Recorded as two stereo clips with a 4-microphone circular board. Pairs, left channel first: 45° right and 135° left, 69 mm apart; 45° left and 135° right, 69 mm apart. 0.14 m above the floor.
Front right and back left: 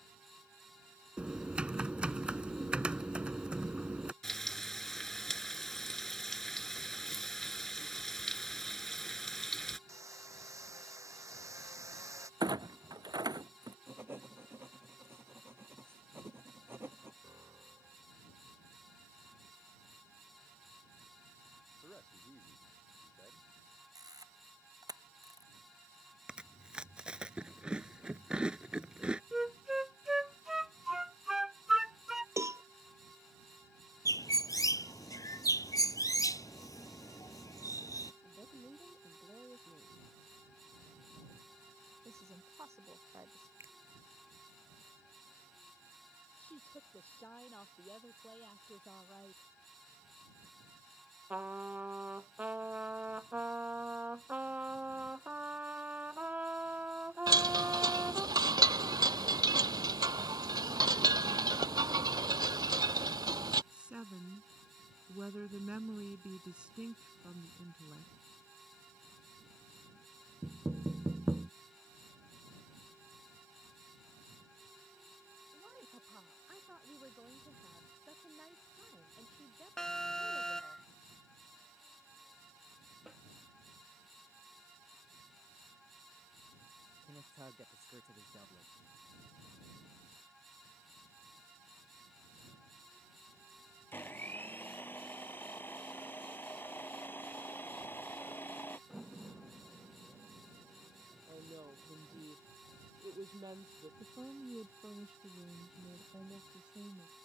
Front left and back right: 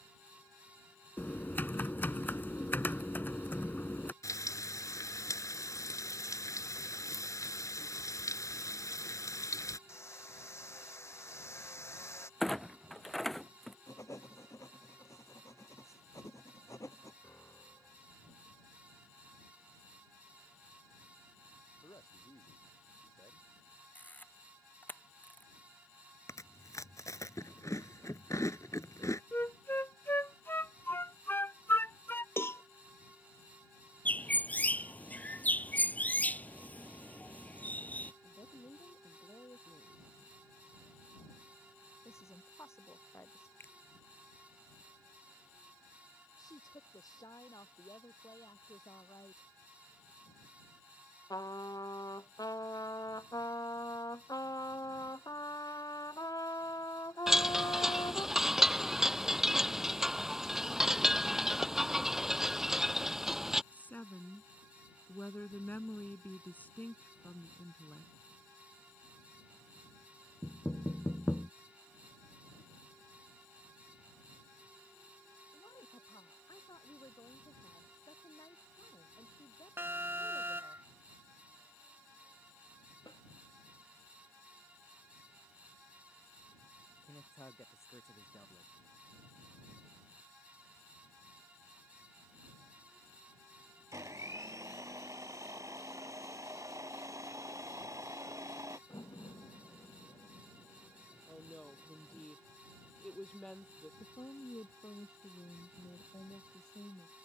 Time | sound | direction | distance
1.2 | typing on a keyboard | 75° left | ?
4.2 | frying | 40° left | ?
9.9 | hammering | 95° left | ?
12.4 | a clunk | 135° left | ?
13.9 | writing | 80° left | ?
17.2 | a piano | 100° left | ?
21.8 | a man speaking | 35° left | ?
23.9 | a camera shutter | 110° left | ?
26.3 | chewing | 65° left | ?
29.3 | a flute | 60° left | ?
32.4 | a cowbell | 95° left | ?
34.0 | a bird | 20° right | ?
38.2 | a woman speaking | 30° left | ?
42.0 | a woman speaking | 90° left | ?
43.6 | a finger snap | 95° left | ?
46.4 | a woman speaking | 20° left | ?
51.3 | a trumpet | 70° left | ?
57.3 | a chime | 140° left | ?
63.7 | a woman speaking | 80° left | ?
70.4 | knocking | 85° left | ?
75.5 | a woman speaking | 50° left | ?
79.8 | an alarm | 120° right | ?
83.1 | a snare drum | 50° left | ?
87.0 | a man speaking | 90° left | ?
93.9 | a blender | 100° right | ?
98.9 | a door slam | 45° left | ?
101.3 | a woman speaking | 125° left | ?
104.0 | a woman speaking | 60° left | ?